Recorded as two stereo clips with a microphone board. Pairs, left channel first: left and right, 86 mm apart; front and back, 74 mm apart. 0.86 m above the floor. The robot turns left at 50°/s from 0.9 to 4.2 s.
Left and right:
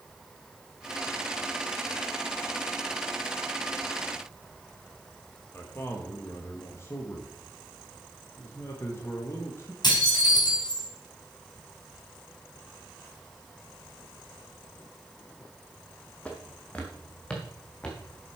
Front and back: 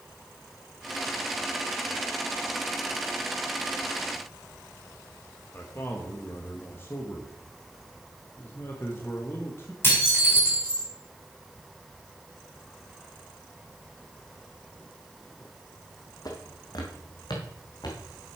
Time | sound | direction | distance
5.5 | a man speaking | 45° left | 1.4 m
9.8 | dishes clattering | 60° left | 5 m
16.2 | footsteps | 15° left | 1.7 m